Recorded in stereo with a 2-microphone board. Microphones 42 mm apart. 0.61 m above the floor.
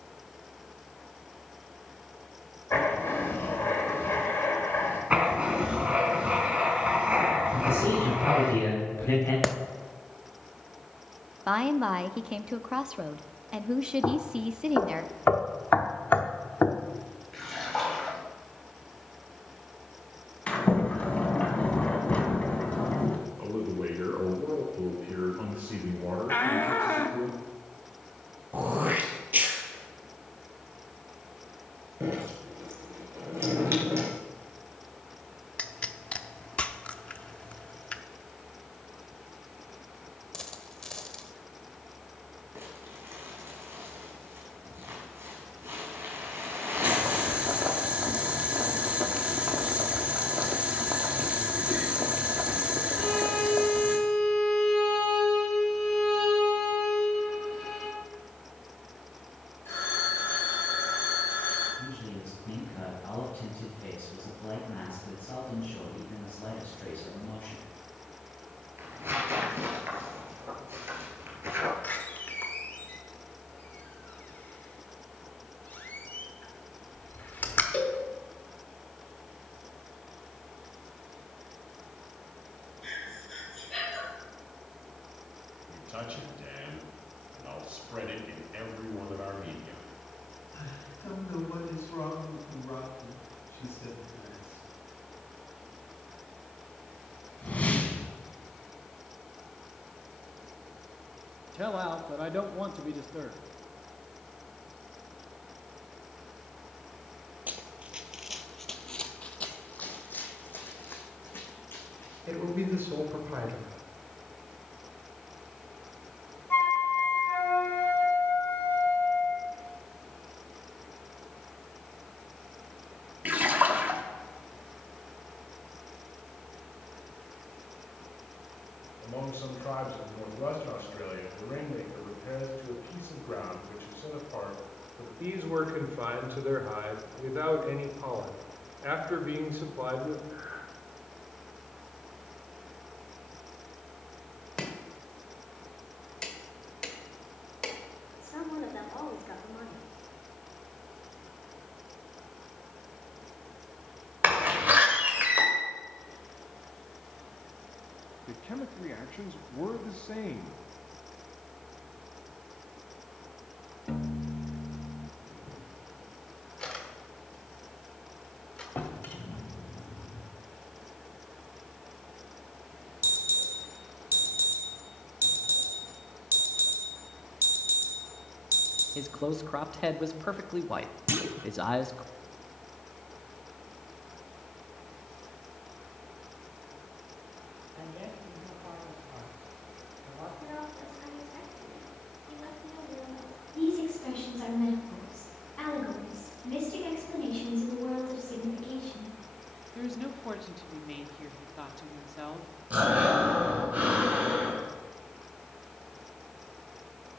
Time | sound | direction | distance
2.7 | writing | 65° left (ahead or behind) | 3 m
5.1 | writing | 25° right (ahead or behind) | 2.5 m
7.5 | a man speaking | 75° left (ahead or behind) | 5 m
9.4 | a clap | 5° left (ahead or behind) | 0.6 m
11.5 | a woman speaking | 20° right (ahead or behind) | 0.5 m
14.0 | knocking | 45° left (ahead or behind) | 1.0 m
17.3 | a splash | 5° left (ahead or behind) | 3 m
20.5 | a sliding door | 30° left (ahead or behind) | 2.0 m
23.4 | a man speaking | 40° right (ahead or behind) | 2 m
26.3 | a shout | 55° left (ahead or behind) | 1.2 m
28.5 | throat clearing | 45° right (ahead or behind) | 2.5 m
32.0 | dripping | 80° right | 4 m
35.6 | a pop | 30° left (ahead or behind) | 0.6 m
40.3 | a dropped coin | 15° left (ahead or behind) | 1.1 m
42.5 | crumpling | 70° right (ahead or behind) | 3 m
46.8 | boiling | 30° right (ahead or behind) | 1.5 m
53.0 | a violin | centre (ahead or behind) | 5 m
59.6 | a phone ringing | 55° left (ahead or behind) | 7 m
61.8 | a man speaking | 40° left (ahead or behind) | 4.5 m
68.8 | tearing paper | 65° right (ahead or behind) | 2.5 m
71.8 | a door slam | 45° left (ahead or behind) | 1.3 m
77.7 | a cowbell | 35° left (ahead or behind) | 1.6 m
82.8 | breathing | 10° left (ahead or behind) | 4.5 m
85.7 | a man speaking | 30° right (ahead or behind) | 3.5 m
90.5 | a man speaking | 75° left (ahead or behind) | 5 m
97.4 | a whoosh | 35° left (ahead or behind) | 2 m
101.5 | a man speaking | 20° right (ahead or behind) | 0.6 m
107.5 | running footsteps | 45° right (ahead or behind) | 1.0 m
112.3 | a man speaking | 60° right (ahead or behind) | 2.5 m
116.5 | a flute | 55° left (ahead or behind) | 2 m
123.2 | a splash | 40° right (ahead or behind) | 1.0 m
129.0 | a man speaking | 65° left (ahead or behind) | 3 m
135.2 | a man speaking | 55° right (ahead or behind) | 1.8 m
140.3 | breathing | 55° right (ahead or behind) | 4.5 m
144.6 | chopping | 20° left (ahead or behind) | 2.0 m
148.1 | a woman speaking | 60° left (ahead or behind) | 2.5 m
154.2 | a door slam | 45° right (ahead or behind) | 2 m
158.3 | a man speaking | 30° left (ahead or behind) | 0.6 m
163.9 | a piano | 5° left (ahead or behind) | 0.5 m
165.2 | a camera shutter | 20° left (ahead or behind) | 2 m
168.8 | a drawer | 55° left (ahead or behind) | 1.8 m
173.0 | an alarm | 55° right (ahead or behind) | 1.8 m
178.9 | a man speaking | 10° left (ahead or behind) | 0.6 m
181.1 | a clunk | 65° right (ahead or behind) | 0.6 m
187.8 | a man speaking | 50° right (ahead or behind) | 3.5 m
190.4 | a woman speaking | centre (ahead or behind) | 1.9 m
193.5 | a woman speaking | 30° left (ahead or behind) | 6 m
199.8 | a woman speaking | 5° right (ahead or behind) | 1.1 m
202.7 | breathing | 35° right (ahead or behind) | 4.5 m